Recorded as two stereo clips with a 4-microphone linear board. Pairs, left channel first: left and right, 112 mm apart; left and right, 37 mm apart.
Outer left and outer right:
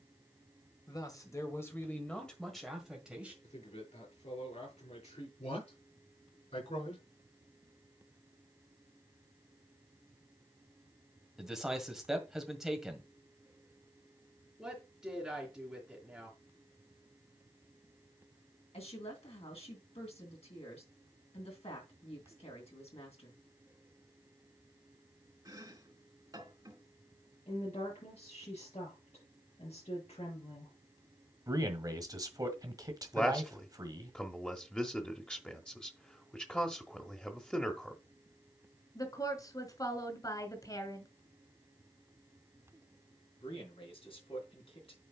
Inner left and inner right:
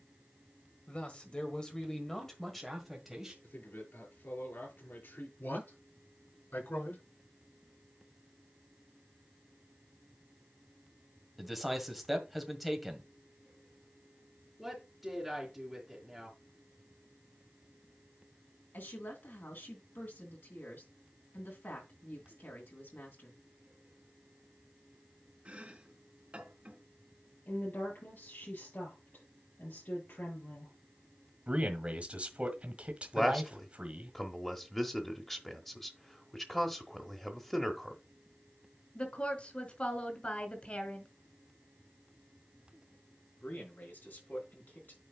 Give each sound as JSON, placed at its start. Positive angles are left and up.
{"t": 0.9, "sound": "a man speaking", "side_deg": 40, "distance_m": 1.9}
{"t": 3.4, "sound": "a man speaking", "side_deg": 80, "distance_m": 4.5}
{"t": 5.4, "sound": "a man speaking", "side_deg": 75, "distance_m": 4.5}
{"t": 11.4, "sound": "a man speaking", "side_deg": -5, "distance_m": 1.7}
{"t": 14.6, "sound": "a woman speaking", "side_deg": -5, "distance_m": 3.0}
{"t": 18.7, "sound": "a woman speaking", "side_deg": 70, "distance_m": 3.0}
{"t": 25.4, "sound": "chopping", "side_deg": -35, "distance_m": 4.0}
{"t": 27.5, "sound": "a woman speaking", "side_deg": 65, "distance_m": 5.5}
{"t": 31.5, "sound": "a man speaking", "side_deg": -35, "distance_m": 1.4}
{"t": 33.1, "sound": "a man speaking", "side_deg": 10, "distance_m": 1.1}
{"t": 39.0, "sound": "a woman speaking", "side_deg": 35, "distance_m": 2.5}
{"t": 43.4, "sound": "a man speaking", "side_deg": 55, "distance_m": 4.0}